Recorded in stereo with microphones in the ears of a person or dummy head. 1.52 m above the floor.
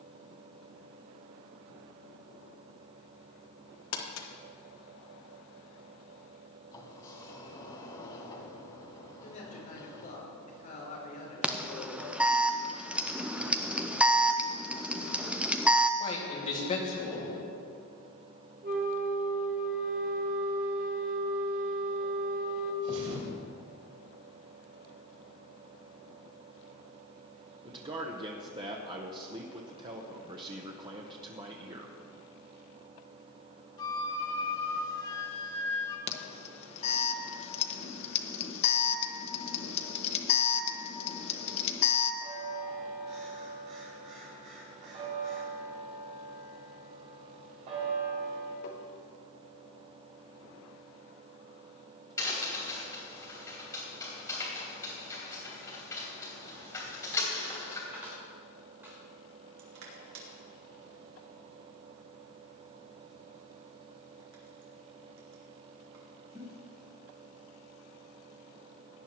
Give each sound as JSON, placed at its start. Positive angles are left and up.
{"t": 3.9, "sound": "crumpling", "side_deg": 80, "distance_m": 1.1}
{"t": 6.7, "sound": "a sliding door", "side_deg": 20, "distance_m": 2.0}
{"t": 9.2, "sound": "a man speaking", "side_deg": 50, "distance_m": 4.5}
{"t": 11.4, "sound": "an alarm", "side_deg": -5, "distance_m": 0.5}
{"t": 16.0, "sound": "a man speaking", "side_deg": 40, "distance_m": 2.0}
{"t": 18.6, "sound": "a flute", "side_deg": -45, "distance_m": 1.1}
{"t": 22.8, "sound": "a thud", "side_deg": -45, "distance_m": 2.5}
{"t": 27.6, "sound": "a man speaking", "side_deg": -25, "distance_m": 0.9}
{"t": 33.8, "sound": "a flute", "side_deg": 25, "distance_m": 1.3}
{"t": 36.1, "sound": "an alarm", "side_deg": 35, "distance_m": 1.0}
{"t": 42.2, "sound": "a bell", "side_deg": -35, "distance_m": 1.4}
{"t": 48.6, "sound": "tapping", "side_deg": 50, "distance_m": 1.3}
{"t": 52.2, "sound": "a crack", "side_deg": 20, "distance_m": 3.0}
{"t": 57.9, "sound": "a cupboard door", "side_deg": -10, "distance_m": 3.5}
{"t": 59.6, "sound": "crushing", "side_deg": -75, "distance_m": 2.5}
{"t": 66.3, "sound": "a giggle", "side_deg": -10, "distance_m": 4.0}